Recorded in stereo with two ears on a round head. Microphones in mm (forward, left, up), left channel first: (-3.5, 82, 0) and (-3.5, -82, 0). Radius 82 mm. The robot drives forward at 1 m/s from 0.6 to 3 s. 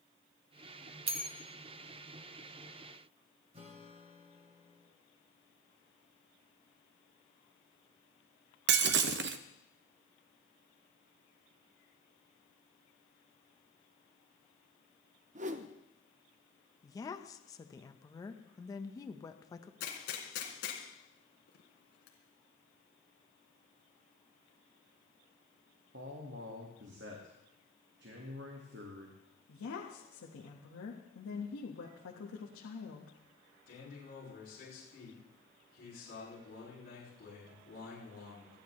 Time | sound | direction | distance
1.1 | a bell | 30° right (ahead or behind) | 1.2 m
3.5 | a guitar | 35° right (ahead or behind) | 3 m
8.7 | breaking glass | 65° right (ahead or behind) | 0.8 m
15.3 | a whoosh | 40° right (ahead or behind) | 0.8 m
16.8 | a woman speaking | 20° left (ahead or behind) | 1.0 m
19.8 | a gunshot | 65° left (ahead or behind) | 3 m
25.9 | a man speaking | 70° right (ahead or behind) | 1.9 m
29.5 | a woman speaking | 85° left | 1.6 m
33.7 | a man speaking | 55° left (ahead or behind) | 9 m